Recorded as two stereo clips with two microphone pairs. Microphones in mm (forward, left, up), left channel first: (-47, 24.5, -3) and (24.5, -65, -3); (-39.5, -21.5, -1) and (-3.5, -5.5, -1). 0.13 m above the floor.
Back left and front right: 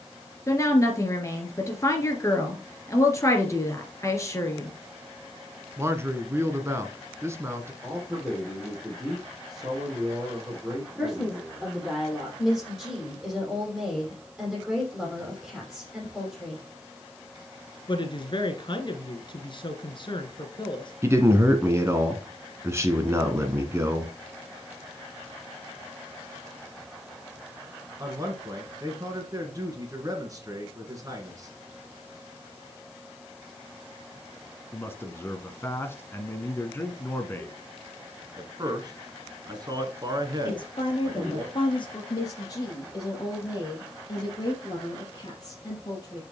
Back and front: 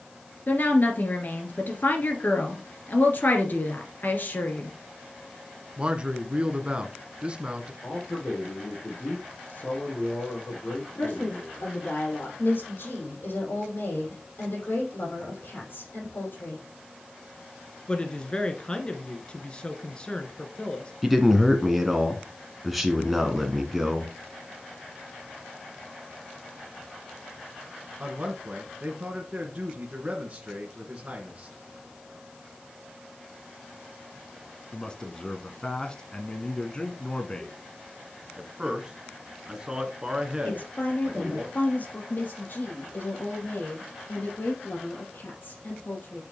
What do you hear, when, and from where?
0.5 s a woman speaking: 175° right, 2.5 m
5.8 s a man speaking: 10° right, 1.5 m
7.8 s a man speaking: 135° right, 3.5 m
11.0 s a man speaking: 135° right, 5 m
12.4 s a woman speaking: 140° right, 5.5 m
17.9 s a woman speaking: 145° left, 1.8 m
21.0 s a man speaking: 65° right, 1.4 m
28.0 s a man speaking: 20° right, 1.9 m
34.7 s a man speaking: 170° left, 1.4 m
38.4 s a man speaking: 40° right, 1.7 m
40.5 s a woman speaking: 170° left, 3 m
42.1 s a woman speaking: straight behind, 4.5 m